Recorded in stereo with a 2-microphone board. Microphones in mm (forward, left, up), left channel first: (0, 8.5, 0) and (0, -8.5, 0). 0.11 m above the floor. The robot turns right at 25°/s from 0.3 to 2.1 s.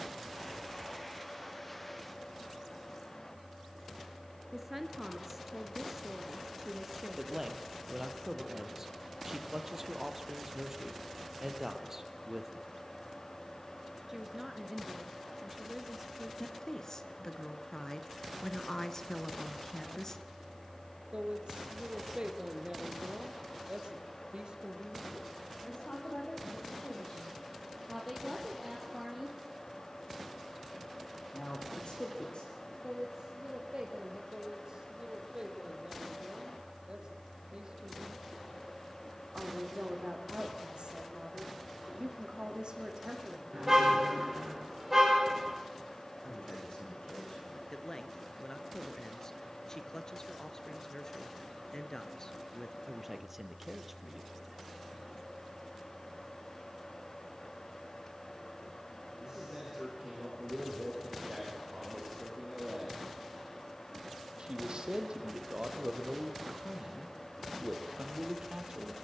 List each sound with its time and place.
4.5 s a woman speaking: 15° right (ahead or behind), 1.9 m
7.2 s a man speaking: 25° right (ahead or behind), 3 m
14.1 s a woman speaking: 20° right (ahead or behind), 2.0 m
16.4 s a woman speaking: 30° left (ahead or behind), 1.7 m
21.1 s a woman speaking: 65° right (ahead or behind), 3 m
25.6 s a woman speaking: 70° left (ahead or behind), 6.5 m
27.9 s a woman speaking: 5° left (ahead or behind), 3.5 m
31.3 s a man speaking: 65° left (ahead or behind), 7.5 m
32.8 s a woman speaking: 50° right (ahead or behind), 3.5 m
34.3 s a woman speaking: 45° right (ahead or behind), 4 m
39.3 s a woman speaking: 70° right (ahead or behind), 6.5 m
43.5 s a car horn: 20° right (ahead or behind), 8.5 m
46.2 s a man speaking: 60° left (ahead or behind), 8.5 m
47.7 s a man speaking: 30° left (ahead or behind), 1.4 m
52.9 s a man speaking: 15° right (ahead or behind), 2.5 m
59.2 s a man speaking: 35° right (ahead or behind), 9 m
64.4 s a man speaking: 60° right (ahead or behind), 4 m